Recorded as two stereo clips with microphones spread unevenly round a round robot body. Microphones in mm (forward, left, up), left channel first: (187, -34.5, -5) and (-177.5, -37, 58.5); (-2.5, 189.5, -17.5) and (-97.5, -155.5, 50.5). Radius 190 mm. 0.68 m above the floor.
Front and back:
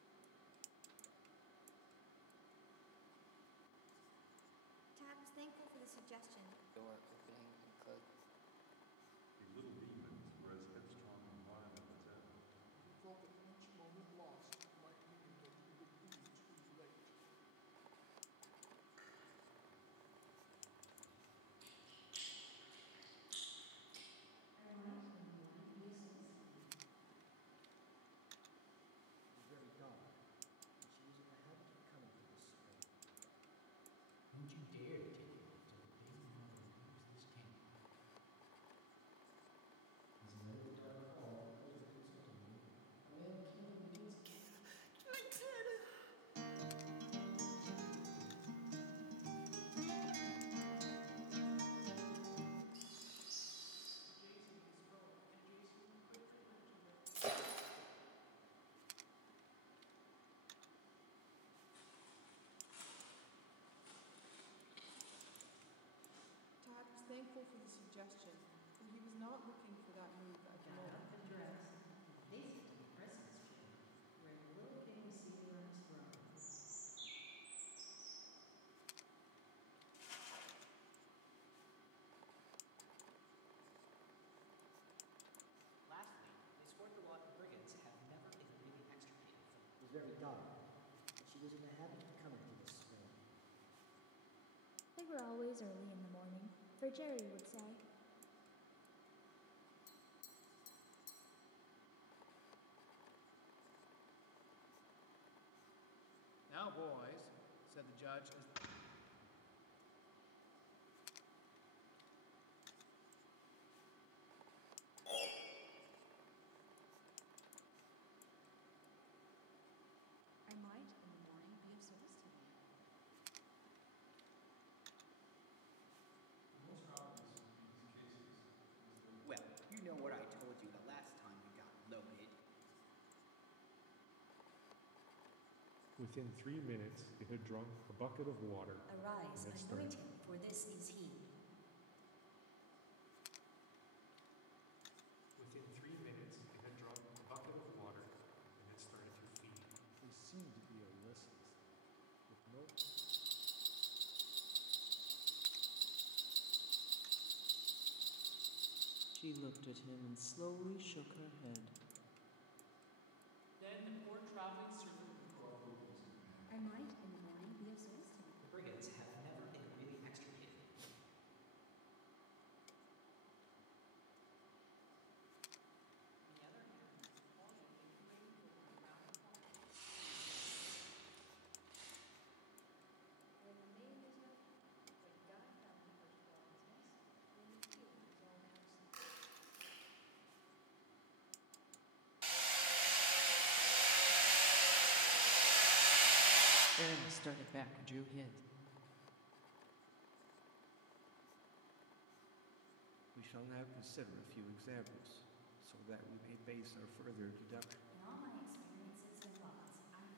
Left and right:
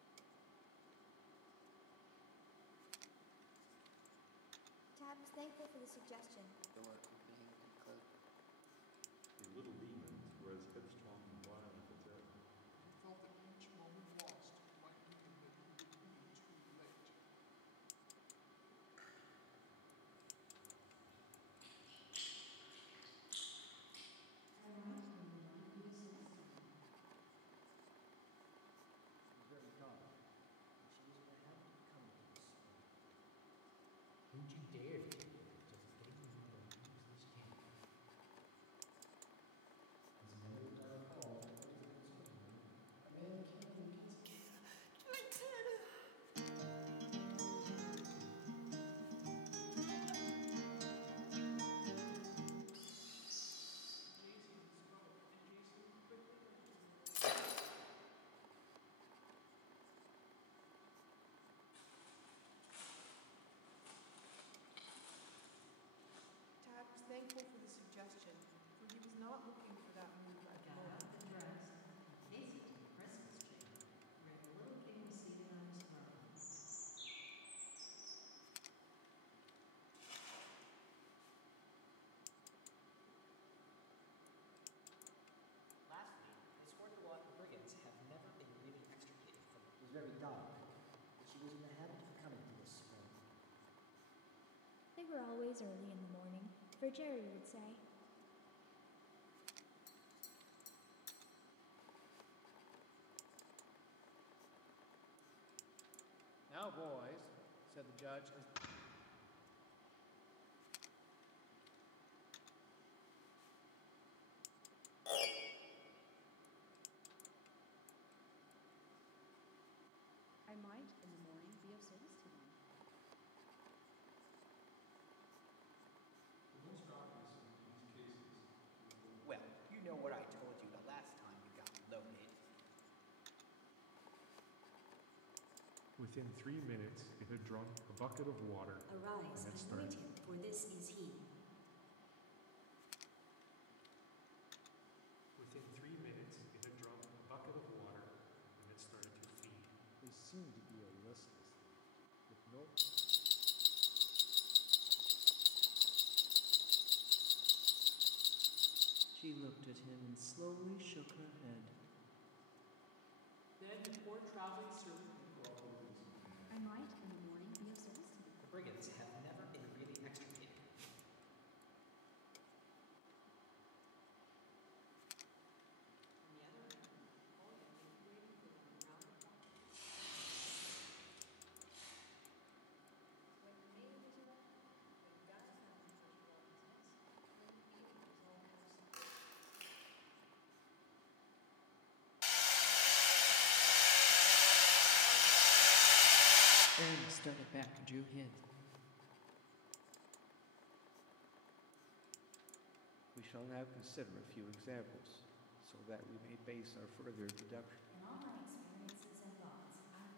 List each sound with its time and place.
5.0 s a woman speaking: 130° left, 0.9 m
6.8 s a microwave: 165° right, 0.7 m
9.4 s a man speaking: straight behind, 1.9 m
12.7 s a woman speaking: 95° left, 1.6 m
19.0 s chewing: 160° left, 6.5 m
24.6 s a woman speaking: 170° left, 5.5 m
29.4 s a man speaking: 125° right, 1.1 m
34.3 s a man speaking: 20° left, 2 m
40.2 s a man speaking: 65° left, 5.5 m
44.2 s a sneeze: 120° right, 0.8 m
46.4 s a guitar: 145° right, 0.8 m
52.7 s a bird: 150° left, 5.5 m
54.1 s a woman speaking: 40° left, 2.0 m
57.1 s breaking glass: 105° left, 1.3 m
61.7 s footsteps: 40° left, 3 m; by 66.3 s 85° left, 3.5 m
66.6 s a woman speaking: 100° right, 1.4 m
70.5 s a woman speaking: 55° left, 2.0 m
76.4 s a bird: 140° left, 7 m
79.9 s crumpling: straight ahead, 1.5 m
85.9 s a man speaking: 140° right, 1.9 m
87.3 s a man speaking: 150° left, 2 m
89.8 s a man speaking: 150° right, 1.7 m
95.0 s a woman speaking: 50° left, 0.6 m
99.9 s tapping: 45° left, 1.5 m
106.5 s a man speaking: 5° right, 0.8 m
108.6 s snoring: 40° left, 1.3 m
115.1 s a piano: 75° left, 0.9 m
120.5 s a woman speaking: 150° left, 0.8 m
126.5 s a man speaking: 150° left, 6 m
129.2 s a man speaking: 115° right, 1.2 m
136.0 s a man speaking: 110° right, 0.6 m
138.9 s a woman speaking: 155° right, 1.5 m
145.4 s a man speaking: 35° left, 1.4 m
150.0 s a man speaking: 120° left, 0.5 m
152.8 s a bell: 110° left, 0.6 m
159.2 s a woman speaking: 35° right, 0.6 m
163.6 s a woman speaking: 170° left, 2.5 m
165.2 s a man speaking: 145° left, 7 m
166.5 s a woman speaking: 50° left, 0.9 m
168.4 s a man speaking: 130° left, 3 m
170.7 s a whoosh: 95° right, 0.8 m
176.2 s a woman speaking: straight behind, 2.5 m
179.4 s tearing paper: 150° left, 4.5 m
183.4 s a woman speaking: 90° left, 2 m
188.9 s a crack: 170° left, 6 m
192.2 s hammering: 105° left, 1.3 m
196.8 s a woman speaking: 70° left, 0.6 m
203.2 s a man speaking: 150° left, 0.7 m
207.9 s a woman speaking: 145° left, 3.5 m